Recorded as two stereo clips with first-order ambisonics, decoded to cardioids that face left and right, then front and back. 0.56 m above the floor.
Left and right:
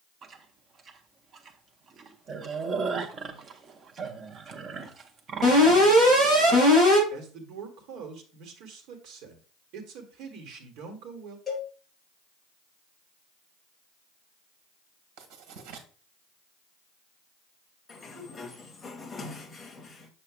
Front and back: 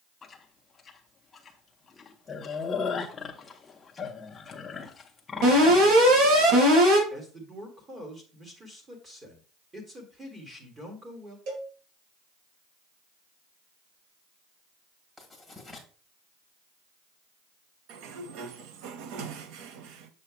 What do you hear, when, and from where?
0.2 s chewing: 60° right, 0.8 m
5.4 s an alarm: 170° right, 5.5 m
7.1 s a man speaking: 110° right, 1.9 m
11.5 s a cowbell: 175° left, 3.5 m
15.2 s writing: 95° right, 1.7 m
17.9 s a sliding door: 165° left, 0.8 m